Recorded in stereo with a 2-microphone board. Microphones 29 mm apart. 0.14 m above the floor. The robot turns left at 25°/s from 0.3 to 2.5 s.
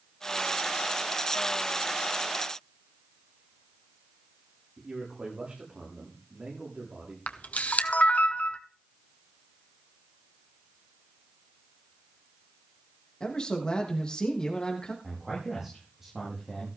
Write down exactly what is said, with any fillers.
Iroquois rushed upon them, mangled their bodies. Ever so glad to have seen you, and I'm coming. I'm quite dressed, responded Fan.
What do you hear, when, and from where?
4.8 s a man speaking: 35° right (ahead or behind), 9 m
7.3 s a camera shutter: 55° left (ahead or behind), 1.0 m
13.2 s a man speaking: 30° left (ahead or behind), 5.5 m
15.0 s a man speaking: 10° right (ahead or behind), 6.5 m